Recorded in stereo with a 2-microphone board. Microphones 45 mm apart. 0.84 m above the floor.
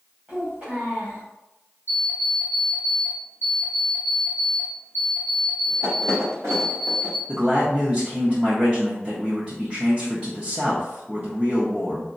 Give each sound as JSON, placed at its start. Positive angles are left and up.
{"t": 0.3, "sound": "a child speaking", "side_deg": -40, "distance_m": 1.8}
{"t": 1.9, "sound": "an alarm clock", "side_deg": -60, "distance_m": 1.8}
{"t": 7.3, "sound": "a man speaking", "side_deg": -20, "distance_m": 0.5}